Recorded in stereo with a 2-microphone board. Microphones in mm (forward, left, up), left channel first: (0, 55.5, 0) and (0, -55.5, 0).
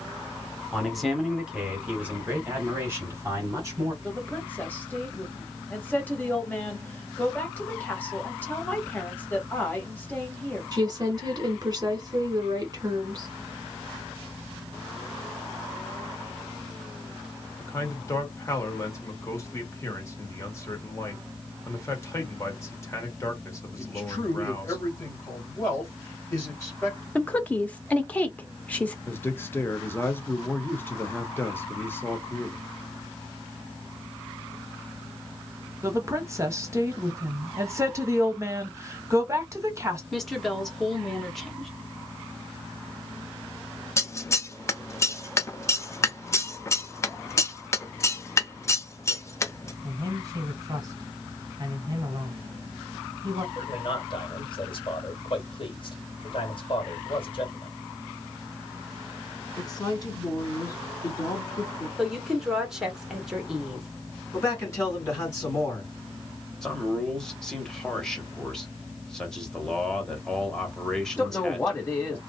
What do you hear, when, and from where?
0.7 s a man speaking: 5° left (ahead or behind), 1.4 m; by 3.9 s 30° right (ahead or behind), 1.8 m
4.0 s a woman speaking: 15° left (ahead or behind), 1.7 m
10.7 s a woman speaking: 35° right (ahead or behind), 1.5 m
17.6 s a man speaking: 25° left (ahead or behind), 1.3 m
23.8 s a man speaking: 20° left (ahead or behind), 2 m
27.1 s a woman speaking: 15° left (ahead or behind), 0.7 m
29.1 s a man speaking: 20° left (ahead or behind), 0.8 m
35.8 s a woman speaking: 25° right (ahead or behind), 0.9 m
40.1 s a woman speaking: centre (ahead or behind), 1.1 m
44.0 s scissors: 25° left (ahead or behind), 0.5 m
49.8 s a man speaking: 35° right (ahead or behind), 1.7 m
53.5 s a man speaking: 50° left (ahead or behind), 1.9 m
59.6 s a woman speaking: 35° left (ahead or behind), 1.5 m
62.0 s a woman speaking: 5° right (ahead or behind), 1.2 m
64.3 s a man speaking: 25° left (ahead or behind), 2 m
66.6 s a man speaking: 5° left (ahead or behind), 1.4 m
71.2 s a woman speaking: 20° left (ahead or behind), 1.5 m